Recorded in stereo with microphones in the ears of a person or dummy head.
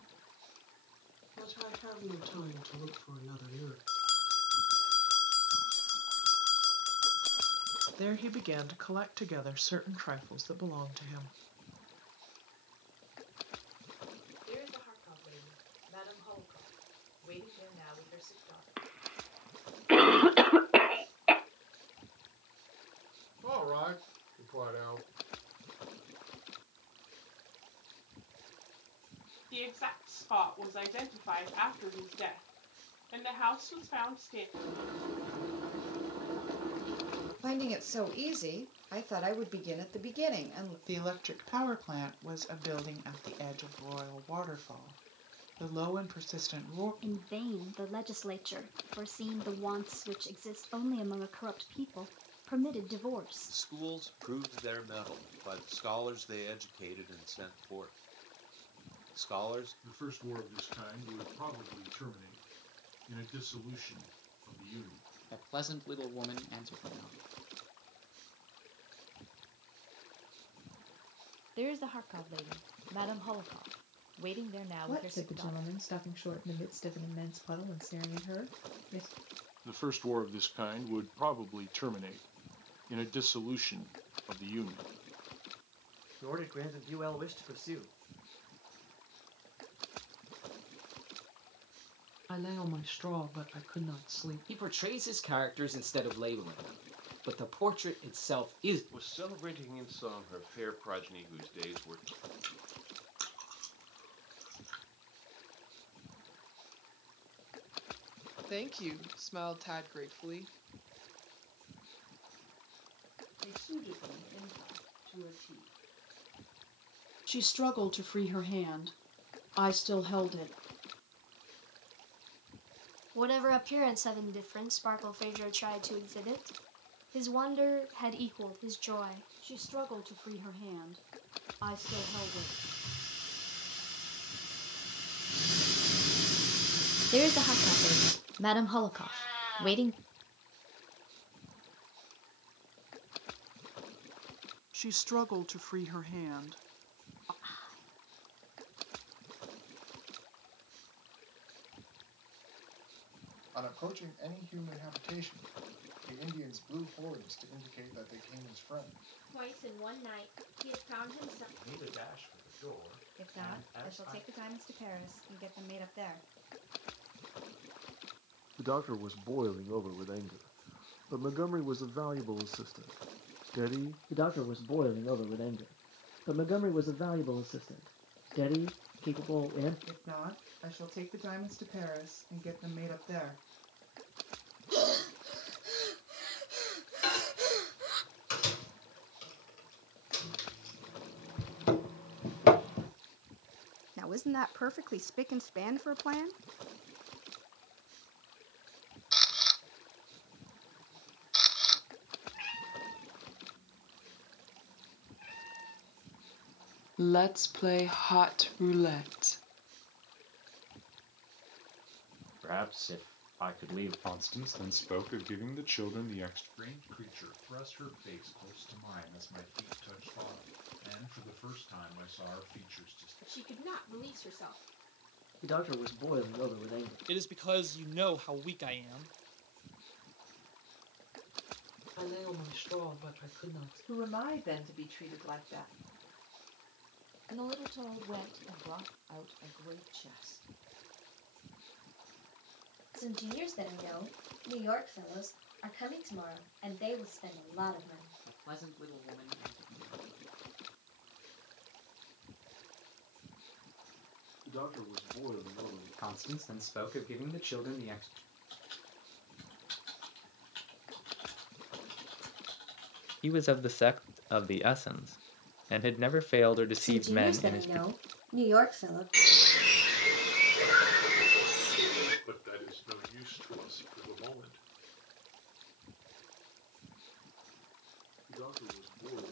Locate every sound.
1.4 s a woman speaking: 30° left (ahead or behind), 3.5 m
3.9 s a bell: 70° left (ahead or behind), 0.7 m
8.0 s a woman speaking: 70° right (ahead or behind), 1.0 m
14.5 s a woman speaking: 50° left (ahead or behind), 4 m
18.8 s a cough: 5° right (ahead or behind), 1.5 m
23.4 s a man speaking: 40° right (ahead or behind), 1.9 m
29.5 s a woman speaking: 40° left (ahead or behind), 4 m
34.5 s boiling: 20° right (ahead or behind), 2 m
37.4 s a woman speaking: 20° right (ahead or behind), 2 m
40.9 s a woman speaking: 25° right (ahead or behind), 1.6 m
47.0 s a woman speaking: centre (ahead or behind), 1.2 m
53.5 s a man speaking: 25° right (ahead or behind), 1.3 m
59.8 s a man speaking: 10° right (ahead or behind), 4 m
65.3 s a man speaking: 25° left (ahead or behind), 1.2 m
71.6 s a woman speaking: 30° right (ahead or behind), 0.9 m
74.9 s a woman speaking: 50° left (ahead or behind), 1.0 m
79.7 s a man speaking: 10° right (ahead or behind), 0.6 m
86.2 s a man speaking: 10° right (ahead or behind), 1.8 m
92.3 s a woman speaking: 5° left (ahead or behind), 1.8 m
94.5 s a man speaking: 25° right (ahead or behind), 1.0 m
98.9 s a man speaking: 5° left (ahead or behind), 1.7 m
102.1 s chewing: 50° right (ahead or behind), 1.7 m
108.5 s a woman speaking: centre (ahead or behind), 1.1 m
113.4 s a woman speaking: 15° left (ahead or behind), 2.5 m
117.3 s a woman speaking: 30° left (ahead or behind), 1.7 m
123.2 s a woman speaking: 85° right, 1.4 m
129.4 s a woman speaking: 25° right (ahead or behind), 1.4 m
131.6 s a hiss: 60° left (ahead or behind), 2.5 m
137.1 s a woman speaking: centre (ahead or behind), 1.1 m
138.9 s a cat meowing: 10° left (ahead or behind), 1.5 m
144.7 s a woman speaking: 70° right (ahead or behind), 0.6 m
147.4 s whispering: 15° left (ahead or behind), 0.8 m
153.5 s a man speaking: 35° right (ahead or behind), 3 m
159.3 s a woman speaking: 45° left (ahead or behind), 3.5 m
161.6 s a man speaking: 55° left (ahead or behind), 4 m
163.2 s a woman speaking: 35° right (ahead or behind), 1.6 m
168.6 s a man speaking: 15° right (ahead or behind), 0.7 m
174.1 s a man speaking: 35° left (ahead or behind), 0.8 m
179.9 s a woman speaking: 35° right (ahead or behind), 1.4 m
184.7 s breathing: 55° right (ahead or behind), 0.6 m
187.0 s a microwave: 50° left (ahead or behind), 3 m
194.0 s a woman speaking: 65° right (ahead or behind), 0.5 m
199.1 s a camera shutter: 5° left (ahead or behind), 0.6 m
202.3 s a cat meowing: 55° left (ahead or behind), 4 m
207.0 s a woman speaking: 55° left (ahead or behind), 0.8 m
212.4 s a man speaking: 20° right (ahead or behind), 1.4 m
214.0 s a man speaking: 15° left (ahead or behind), 2.0 m
216.6 s a man speaking: 60° left (ahead or behind), 3.5 m
223.2 s a woman speaking: 60° left (ahead or behind), 2 m
225.4 s a man speaking: 65° left (ahead or behind), 1.4 m
227.1 s a man speaking: 45° right (ahead or behind), 0.6 m
232.0 s a woman speaking: 50° left (ahead or behind), 4 m
233.9 s a woman speaking: 50° left (ahead or behind), 3.5 m
237.3 s a woman speaking: 20° right (ahead or behind), 1.8 m
242.9 s a woman speaking: 45° left (ahead or behind), 4 m
248.2 s a man speaking: 65° left (ahead or behind), 2.5 m
254.4 s a man speaking: 45° left (ahead or behind), 3.5 m
256.0 s a man speaking: 15° left (ahead or behind), 1.7 m
258.2 s typing on a keyboard: 65° left (ahead or behind), 3 m
263.2 s a man speaking: 40° left (ahead or behind), 0.7 m
266.8 s a woman speaking: 85° right, 1.5 m
269.1 s a bird: 55° left (ahead or behind), 4 m
272.2 s a man speaking: 50° left (ahead or behind), 4 m
278.3 s a man speaking: 45° left (ahead or behind), 4 m